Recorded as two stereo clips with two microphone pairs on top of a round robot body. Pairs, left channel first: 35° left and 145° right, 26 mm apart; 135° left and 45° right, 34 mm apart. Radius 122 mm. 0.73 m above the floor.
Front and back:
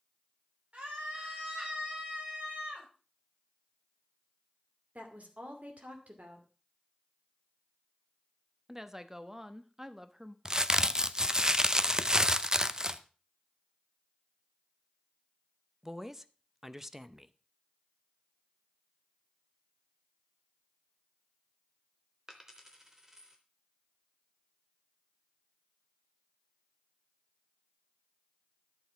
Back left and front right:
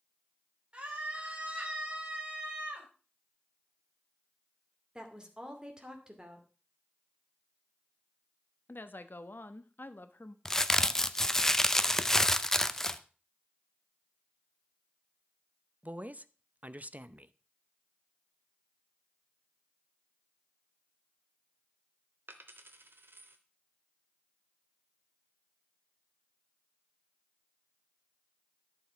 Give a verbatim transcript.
That was all they talked about. And as I go on, I love her. Boys, understand me.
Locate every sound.
0.7 s a scream: 105° right, 4 m
5.0 s a woman speaking: 115° right, 2.5 m
8.7 s a woman speaking: 145° left, 1.0 m
10.4 s a crack: 165° right, 0.8 m
15.8 s a woman speaking: 65° right, 0.8 m
22.3 s a dropped coin: 70° right, 0.7 m